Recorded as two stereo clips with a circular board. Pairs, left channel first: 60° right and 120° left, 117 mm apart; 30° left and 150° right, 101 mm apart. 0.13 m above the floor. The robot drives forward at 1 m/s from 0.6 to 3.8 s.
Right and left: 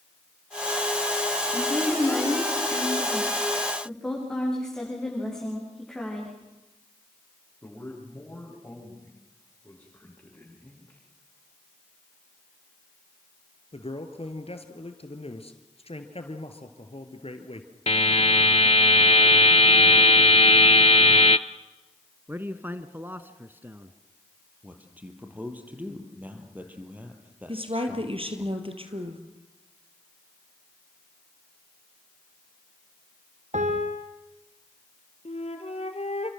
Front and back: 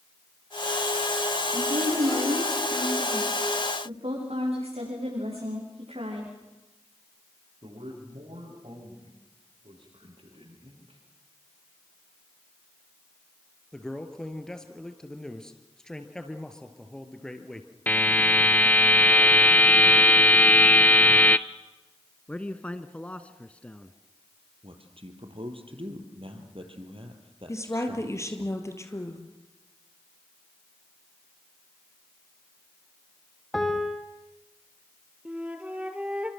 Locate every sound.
1.5 s a woman speaking: 135° right, 8 m; by 6.3 s 145° right, 9.5 m
7.6 s a man speaking: 130° right, 9.5 m
13.7 s a man speaking: 50° right, 2.5 m
17.9 s a buzzer: 40° right, 0.7 m
22.3 s a man speaking: 85° left, 1.0 m
24.6 s a man speaking: 165° right, 3.5 m
27.5 s a woman speaking: 90° left, 3.5 m
33.5 s a piano: 120° left, 2.5 m
35.2 s a flute: 75° right, 2 m